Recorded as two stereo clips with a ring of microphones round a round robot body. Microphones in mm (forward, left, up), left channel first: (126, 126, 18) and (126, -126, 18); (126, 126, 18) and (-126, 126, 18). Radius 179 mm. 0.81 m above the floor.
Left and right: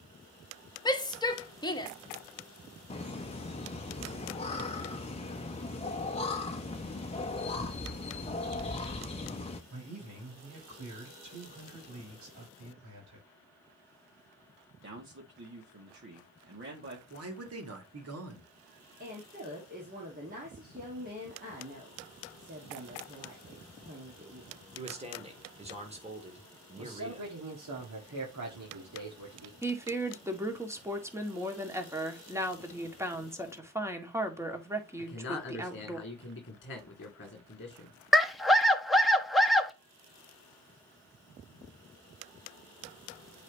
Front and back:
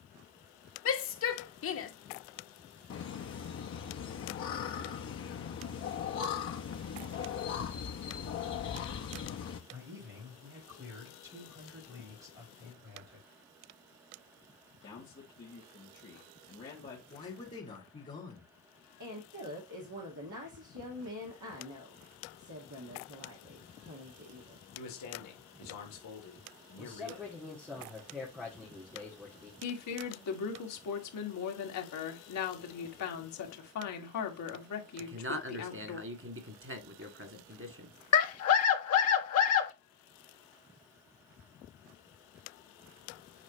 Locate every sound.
0.8 s a shout: 15° left, 1.4 m
2.9 s laughter: 25° left, 0.8 m
9.7 s a man speaking: 125° right, 3 m
14.8 s a man speaking: 60° right, 1.9 m
17.1 s a man speaking: 70° right, 2 m
19.0 s a woman speaking: 155° right, 1.4 m
24.8 s a man speaking: 25° right, 2.5 m
26.8 s a man speaking: 95° right, 1.8 m
29.6 s a woman speaking: 10° right, 1.9 m
35.0 s a man speaking: 145° left, 2 m
38.1 s a scream: straight ahead, 1.3 m